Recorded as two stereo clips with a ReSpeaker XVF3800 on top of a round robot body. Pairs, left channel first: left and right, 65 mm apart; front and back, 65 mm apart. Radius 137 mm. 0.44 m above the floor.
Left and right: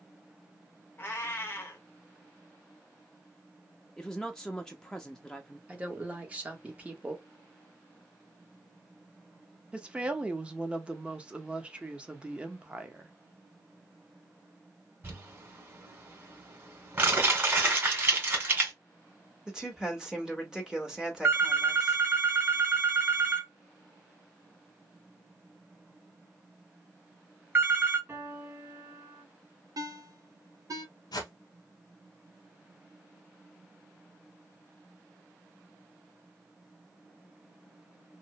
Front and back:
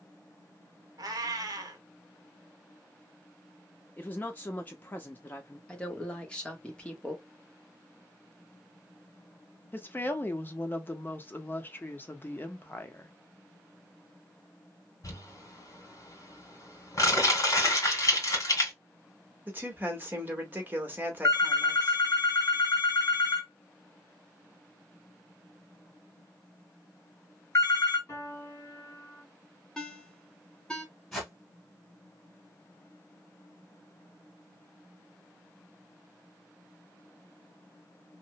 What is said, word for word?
It was not so much a present that I... I don't like shabby people. His family was one of the most illustrious of the empire. The two pens seemed a ridiculous anticlimax.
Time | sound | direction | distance
1.0 | a cat meowing | 150° left | 0.6 m
4.0 | a woman speaking | 15° left | 0.7 m
5.7 | a woman speaking | 50° right | 1.2 m
9.7 | a woman speaking | 30° right | 0.9 m
15.0 | crumpling | 35° right | 1.6 m
19.5 | a woman speaking | 160° right | 1.4 m
21.2 | a phone ringing | 40° right | 1.9 m
28.1 | a piano | 40° right | 2 m
29.8 | a ringtone | 80° right | 1.2 m
31.1 | a whoosh | 85° left | 0.8 m